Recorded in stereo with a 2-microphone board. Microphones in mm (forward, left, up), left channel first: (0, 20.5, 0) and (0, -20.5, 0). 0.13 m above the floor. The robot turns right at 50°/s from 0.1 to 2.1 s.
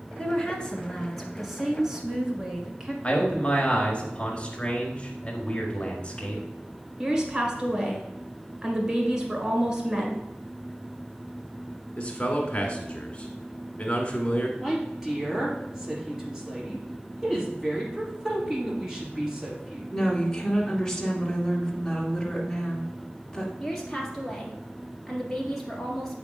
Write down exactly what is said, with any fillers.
They were handsome lads with the same smooth way that kept... I opened my eyes upon a strange and weird landscape. Years passed away, and the babies were almost men. His fellow passengers, been unfamiliar? My dear, said he to his lady, it is very provoking that we should be so few. No, you cannot understand what I learned from that illiterate man. That... Years passed away, and the babies were almost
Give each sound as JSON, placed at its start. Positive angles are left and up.
{"t": 0.2, "sound": "a woman speaking", "side_deg": 25, "distance_m": 1.2}
{"t": 3.0, "sound": "a man speaking", "side_deg": 25, "distance_m": 1.6}
{"t": 7.0, "sound": "a woman speaking", "side_deg": -20, "distance_m": 1.4}
{"t": 12.0, "sound": "a man speaking", "side_deg": 25, "distance_m": 1.1}
{"t": 14.6, "sound": "a woman speaking", "side_deg": -15, "distance_m": 3.0}
{"t": 19.9, "sound": "a woman speaking", "side_deg": 10, "distance_m": 1.7}
{"t": 23.6, "sound": "a woman speaking", "side_deg": 0, "distance_m": 1.8}